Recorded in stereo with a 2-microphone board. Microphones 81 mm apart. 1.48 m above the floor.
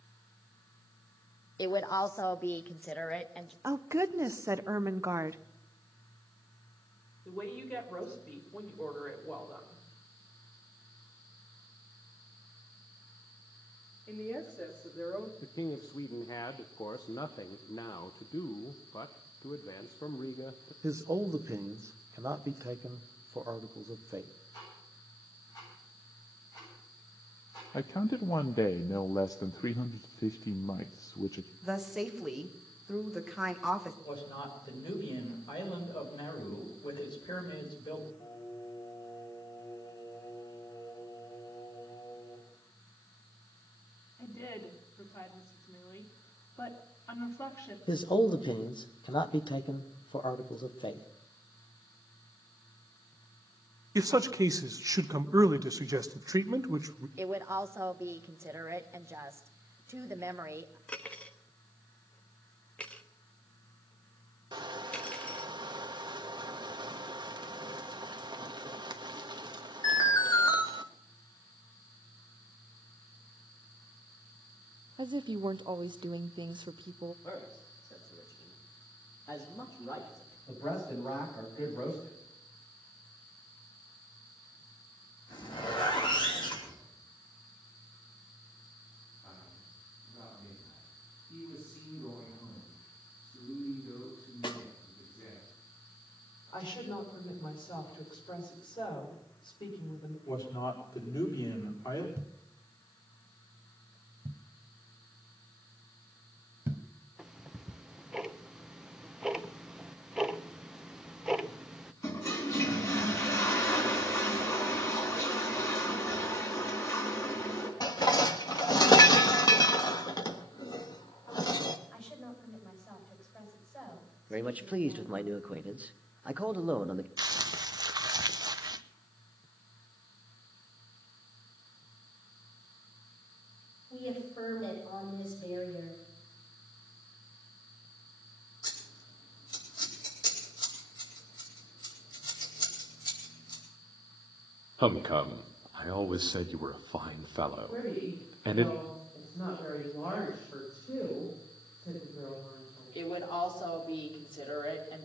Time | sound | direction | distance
1.6 | a woman speaking | 55° left (ahead or behind) | 0.7 m
3.6 | a woman speaking | 35° right (ahead or behind) | 0.8 m
7.2 | a woman speaking | 20° left (ahead or behind) | 5 m
14.1 | a woman speaking | 20° left (ahead or behind) | 3 m
15.4 | a man speaking | 50° left (ahead or behind) | 0.9 m
20.8 | a man speaking | 35° right (ahead or behind) | 0.9 m
24.5 | ticking | 50° left (ahead or behind) | 9.5 m
27.7 | a man speaking | 45° left (ahead or behind) | 0.6 m
31.6 | a woman speaking | 5° right (ahead or behind) | 1.9 m
34.0 | a man speaking | 70° left (ahead or behind) | 6 m
38.2 | singing | 65° left (ahead or behind) | 6.5 m
44.2 | a woman speaking | 40° left (ahead or behind) | 3 m
47.9 | a man speaking | 75° left (ahead or behind) | 1.3 m
54.0 | a man speaking | 45° right (ahead or behind) | 0.9 m
57.2 | a woman speaking | 35° right (ahead or behind) | 1.1 m
60.9 | cutlery clinking | 15° left (ahead or behind) | 1.1 m
64.5 | crushing | 65° right (ahead or behind) | 1.2 m
69.8 | an alarm | 55° left (ahead or behind) | 4 m
75.0 | a woman speaking | 70° right (ahead or behind) | 0.6 m
77.2 | a man speaking | 40° left (ahead or behind) | 3 m
80.5 | a man speaking | 50° left (ahead or behind) | 8.5 m
85.3 | a zipper | 80° left | 4.5 m
89.2 | a man speaking | 30° left (ahead or behind) | 10 m
94.4 | a snare drum | 75° left (ahead or behind) | 2 m
96.5 | a woman speaking | 75° left (ahead or behind) | 6.5 m
100.2 | a man speaking | 55° left (ahead or behind) | 4.5 m
102.2 | a thud | 30° right (ahead or behind) | 1.4 m
107.2 | ticking | 10° right (ahead or behind) | 0.8 m
112.0 | a toilet flushing | 40° left (ahead or behind) | 3 m
117.8 | dishes clattering | 55° left (ahead or behind) | 1.4 m
121.9 | a woman speaking | 15° left (ahead or behind) | 7 m
124.3 | a man speaking | 20° right (ahead or behind) | 1.0 m
127.2 | crumpling | 55° right (ahead or behind) | 0.8 m
133.9 | a woman speaking | 75° left (ahead or behind) | 8 m
138.6 | scissors | 60° left (ahead or behind) | 4.5 m
144.8 | a man speaking | 65° right (ahead or behind) | 1.0 m
147.7 | a woman speaking | 40° left (ahead or behind) | 7.5 m
152.9 | a woman speaking | 75° left (ahead or behind) | 3.5 m